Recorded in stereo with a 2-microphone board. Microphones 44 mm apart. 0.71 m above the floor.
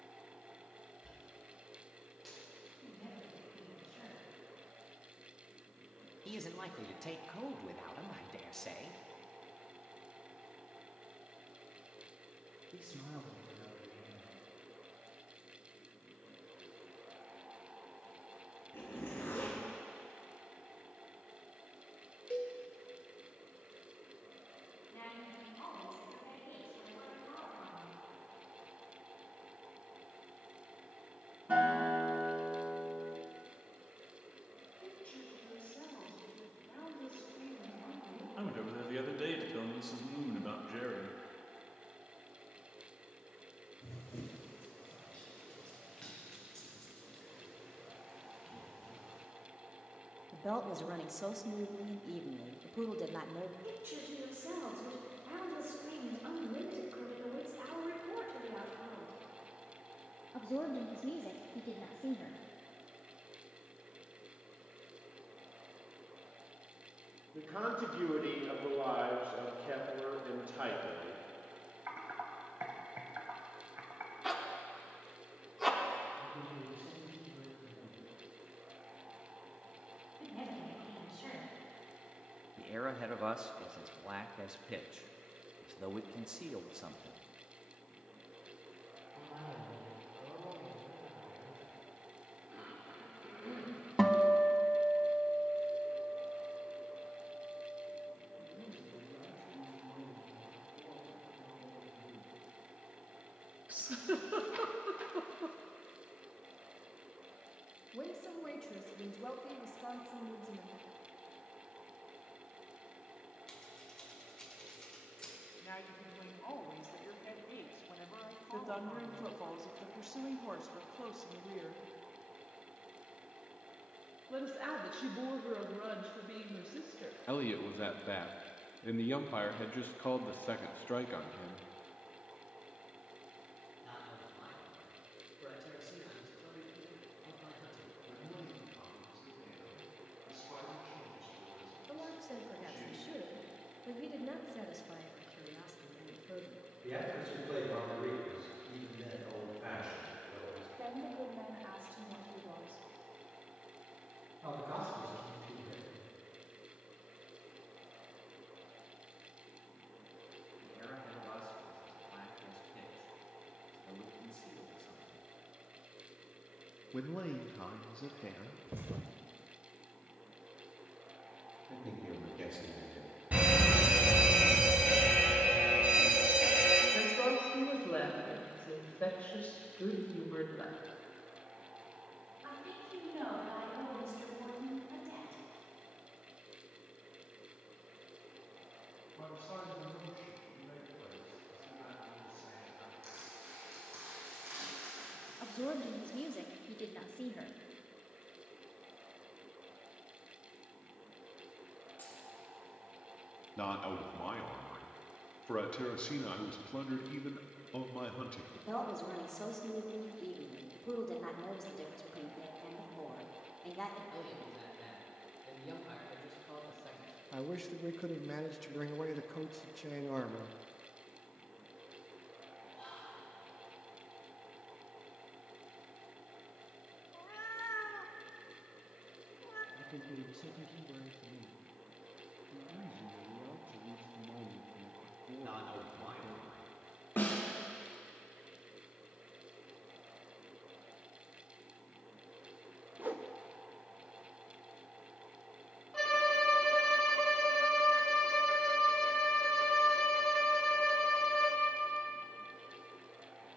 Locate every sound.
1.0 s a dropped coin: centre (ahead or behind), 5 m
2.8 s a woman speaking: 15° left (ahead or behind), 5.5 m
6.2 s a man speaking: 10° left (ahead or behind), 0.8 m
12.7 s a man speaking: 35° right (ahead or behind), 1.3 m
18.7 s a zipper: 75° left (ahead or behind), 4.5 m
22.3 s a cowbell: 35° left (ahead or behind), 2.5 m
24.9 s a woman speaking: 80° left, 4.5 m
31.5 s a guitar: 45° right (ahead or behind), 4.5 m
34.8 s a woman speaking: 30° left (ahead or behind), 4 m
38.4 s a man speaking: 5° right (ahead or behind), 1.1 m
43.8 s running footsteps: 75° left (ahead or behind), 2.5 m; by 49.3 s centre (ahead or behind), 7.5 m
50.3 s a woman speaking: 5° right (ahead or behind), 0.7 m
53.6 s a woman speaking: 70° right (ahead or behind), 3 m
60.3 s a woman speaking: 45° left (ahead or behind), 0.8 m
67.3 s a man speaking: 40° right (ahead or behind), 1.8 m
71.9 s typing on a keyboard: 65° right (ahead or behind), 1.5 m
74.2 s a zipper: 5° right (ahead or behind), 1.2 m
76.2 s a man speaking: 55° right (ahead or behind), 3.5 m
80.2 s a woman speaking: 10° right (ahead or behind), 5.5 m
82.6 s a man speaking: 20° right (ahead or behind), 0.7 m
89.1 s a cough: 55° right (ahead or behind), 3.5 m
94.0 s a guitar: 5° left (ahead or behind), 0.8 m
98.4 s a man speaking: 65° left (ahead or behind), 3 m
103.7 s a giggle: 35° right (ahead or behind), 0.8 m
107.9 s a woman speaking: 15° left (ahead or behind), 1.1 m
113.5 s scissors: 20° left (ahead or behind), 2.5 m
115.6 s a woman speaking: 65° left (ahead or behind), 1.1 m
118.5 s a woman speaking: 10° right (ahead or behind), 1.0 m
124.3 s a woman speaking: 30° right (ahead or behind), 0.9 m
127.3 s a man speaking: 45° left (ahead or behind), 0.7 m
133.8 s a man speaking: 5° right (ahead or behind), 1.9 m
138.1 s a man speaking: 10° right (ahead or behind), 5.5 m
141.9 s a woman speaking: 5° right (ahead or behind), 1.4 m
146.8 s a man speaking: 35° right (ahead or behind), 4.5 m
150.8 s a woman speaking: 45° right (ahead or behind), 1.5 m
154.4 s a man speaking: 85° right, 5 m
160.6 s a man speaking: 25° left (ahead or behind), 2.5 m
166.9 s a man speaking: 25° left (ahead or behind), 0.6 m
168.7 s a thud: 45° right (ahead or behind), 0.5 m
171.7 s a man speaking: 25° right (ahead or behind), 2.5 m
173.3 s a fire alarm: 35° right (ahead or behind), 3 m
176.9 s a woman speaking: 40° left (ahead or behind), 2.5 m
182.4 s a woman speaking: 75° right (ahead or behind), 4.5 m
189.2 s a man speaking: 50° left (ahead or behind), 5.5 m
193.0 s crushing: 80° right, 5 m
195.4 s a woman speaking: 25° left (ahead or behind), 0.9 m
202.0 s a dropped coin: 45° left (ahead or behind), 5.5 m
203.6 s a man speaking: 25° left (ahead or behind), 1.0 m
208.6 s a woman speaking: 10° left (ahead or behind), 1.8 m
214.1 s a man speaking: 5° left (ahead or behind), 2 m
217.3 s a man speaking: centre (ahead or behind), 0.7 m
222.7 s whispering: 25° left (ahead or behind), 2.5 m
227.1 s a cat meowing: 65° left (ahead or behind), 0.5 m
229.8 s a man speaking: 20° right (ahead or behind), 0.8 m
232.5 s a man speaking: 40° right (ahead or behind), 0.9 m
235.4 s a man speaking: 40° right (ahead or behind), 1.6 m
237.2 s a snare drum: 60° left (ahead or behind), 2.5 m
243.0 s a whoosh: 40° right (ahead or behind), 0.5 m
245.9 s a violin: 10° left (ahead or behind), 1.8 m